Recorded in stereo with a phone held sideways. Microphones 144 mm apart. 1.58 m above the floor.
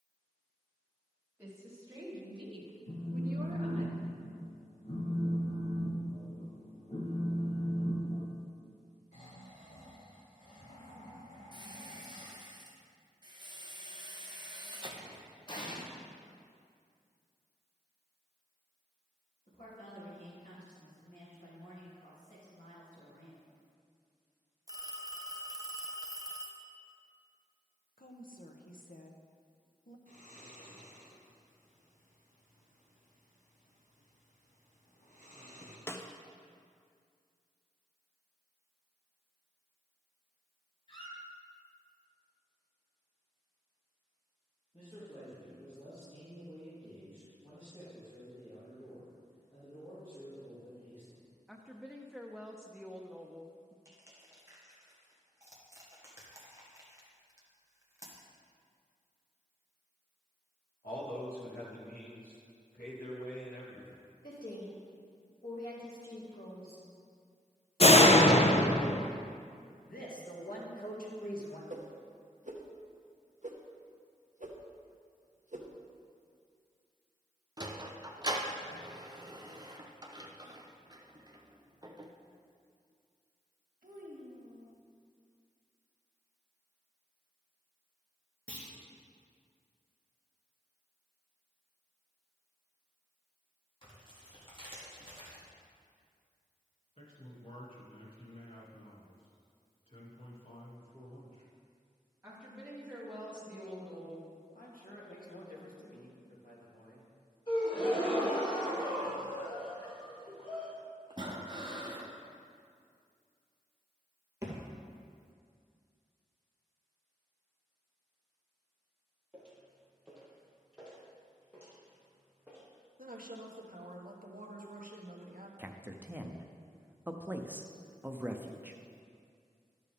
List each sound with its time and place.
1.4 s a woman speaking: 20° right (ahead or behind), 2.5 m; by 3.9 s 55° right (ahead or behind), 1.1 m
2.9 s a phone buzzing: 55° left (ahead or behind), 1.4 m
9.1 s snoring: 60° left (ahead or behind), 3 m
11.5 s a squeak: 30° right (ahead or behind), 0.9 m
15.5 s an explosion: 30° left (ahead or behind), 1.1 m
19.5 s a woman speaking: 60° left (ahead or behind), 2.5 m
24.7 s a phone ringing: 25° right (ahead or behind), 0.9 m
28.0 s a woman speaking: 75° left (ahead or behind), 0.9 m
30.1 s snoring: 65° left (ahead or behind), 1.3 m
35.9 s a snare drum: 15° left (ahead or behind), 0.6 m
40.9 s a squeak: 40° left (ahead or behind), 2.5 m
44.7 s a man speaking: 40° left (ahead or behind), 2.5 m
51.5 s a woman speaking: centre (ahead or behind), 0.5 m
53.9 s crushing: 20° right (ahead or behind), 1.6 m
60.8 s a man speaking: 85° left, 2.5 m
64.2 s a woman speaking: 90° left, 3 m
67.8 s a door slam: 45° left (ahead or behind), 0.6 m
69.9 s a woman speaking: 85° left, 2 m
71.7 s a whoosh: 60° right (ahead or behind), 0.9 m
77.6 s a sliding door: 30° right (ahead or behind), 0.7 m
83.8 s a child speaking: 70° right (ahead or behind), 1.7 m
88.5 s a clunk: 10° left (ahead or behind), 1.5 m
93.8 s tearing paper: 35° left (ahead or behind), 2 m
97.0 s a man speaking: 45° left (ahead or behind), 2 m
102.2 s a woman speaking: 5° right (ahead or behind), 3 m
104.5 s a man speaking: 75° left (ahead or behind), 2.0 m
107.5 s a gasp: 35° left (ahead or behind), 1.6 m
111.1 s breathing: 35° right (ahead or behind), 1.2 m
114.4 s a thud: 20° right (ahead or behind), 2 m
119.3 s footsteps: 10° right (ahead or behind), 2.5 m; by 122.6 s 15° left (ahead or behind), 4.5 m
123.0 s a woman speaking: 75° right (ahead or behind), 1.1 m
125.6 s a man speaking: 15° right (ahead or behind), 0.6 m